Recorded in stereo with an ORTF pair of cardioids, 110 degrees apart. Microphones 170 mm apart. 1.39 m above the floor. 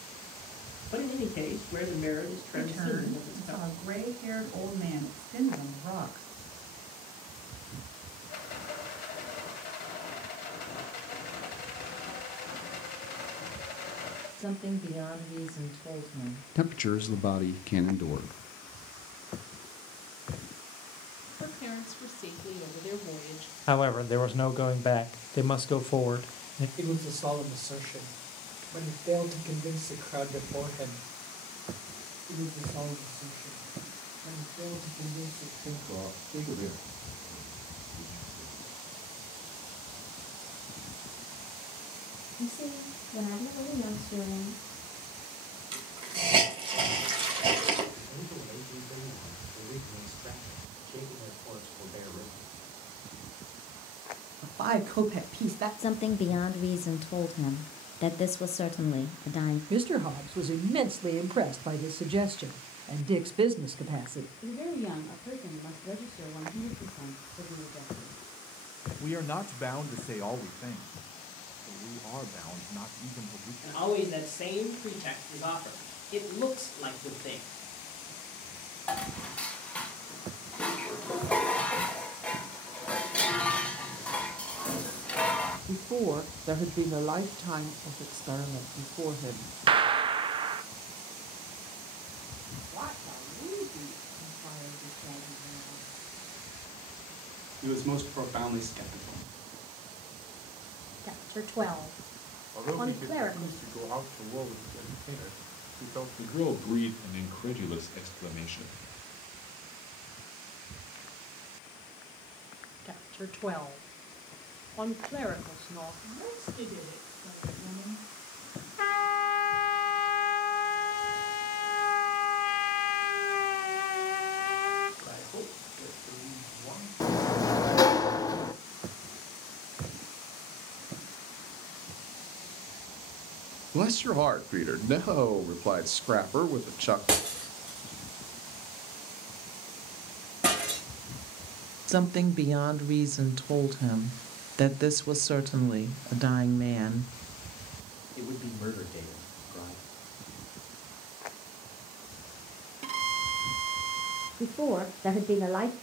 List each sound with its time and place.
0.9 s a man speaking: 65° left, 3.5 m
2.5 s a woman speaking: 65° right, 3 m
8.3 s a rattle: 70° left, 3 m
14.4 s a woman speaking: straight ahead, 1.6 m
16.6 s a man speaking: 55° left, 0.6 m
21.4 s a woman speaking: 40° left, 2 m
23.7 s a man speaking: 30° left, 0.7 m
26.8 s a man speaking: 20° right, 4.5 m
32.3 s a man speaking: 30° right, 2.5 m
35.6 s a man speaking: 35° right, 2 m
42.4 s a woman speaking: 45° left, 1.6 m
45.7 s a hiss: 30° right, 3.5 m
48.0 s a man speaking: 20° right, 5 m
54.4 s a man speaking: 65° right, 0.8 m
55.8 s a woman speaking: 40° left, 0.6 m
59.7 s a woman speaking: 30° right, 1.1 m
64.4 s a woman speaking: 15° left, 1.3 m
69.0 s a man speaking: 10° left, 0.9 m
73.6 s a man speaking: 50° left, 3 m
78.9 s dishes clattering: 10° left, 1.3 m
85.7 s a woman speaking: 25° right, 0.8 m
89.7 s a gunshot: 30° right, 0.6 m
92.7 s a woman speaking: 25° right, 2.5 m
97.6 s a man speaking: 40° right, 2.5 m
101.0 s a woman speaking: 20° right, 1.7 m
102.5 s a man speaking: 20° right, 1.6 m
106.2 s a man speaking: 45° left, 1.6 m
112.8 s a woman speaking: 5° left, 1.5 m
116.0 s a woman speaking: 50° right, 4 m
118.8 s a trumpet: 60° left, 0.9 m
125.0 s a man speaking: 40° left, 3.5 m
127.0 s a sliding door: 20° left, 0.5 m
133.7 s a man speaking: 70° right, 0.6 m
137.1 s breaking glass: 5° right, 5 m
141.9 s a woman speaking: 70° right, 0.6 m
148.2 s a man speaking: 35° left, 2 m
152.8 s a violin: 40° right, 0.6 m
154.4 s a woman speaking: 10° right, 0.9 m